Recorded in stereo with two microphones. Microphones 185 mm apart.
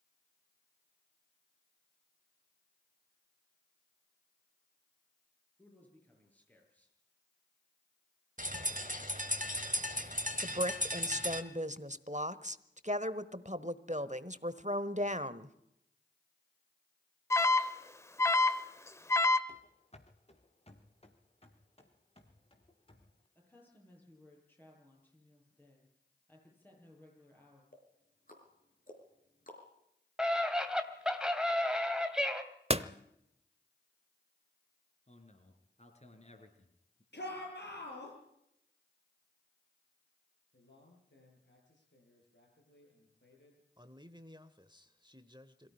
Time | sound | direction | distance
5.6 | a man speaking | 10° left (ahead or behind) | 7.5 m
8.4 | a bird | 45° right (ahead or behind) | 1.7 m
10.4 | a woman speaking | 40° right (ahead or behind) | 1.1 m
17.3 | an alarm | 15° left (ahead or behind) | 1.0 m
19.5 | running footsteps | 35° left (ahead or behind) | 1.9 m
23.4 | a woman speaking | 10° left (ahead or behind) | 8.5 m
27.7 | ticking | 50° left (ahead or behind) | 4 m
30.2 | a scream | 5° right (ahead or behind) | 2.5 m
32.7 | a door slam | 35° right (ahead or behind) | 0.8 m
35.1 | a man speaking | 35° left (ahead or behind) | 4 m
37.1 | a shout | 65° left (ahead or behind) | 7.5 m
40.5 | a man speaking | 75° left (ahead or behind) | 10 m
43.8 | a man speaking | 25° right (ahead or behind) | 1.0 m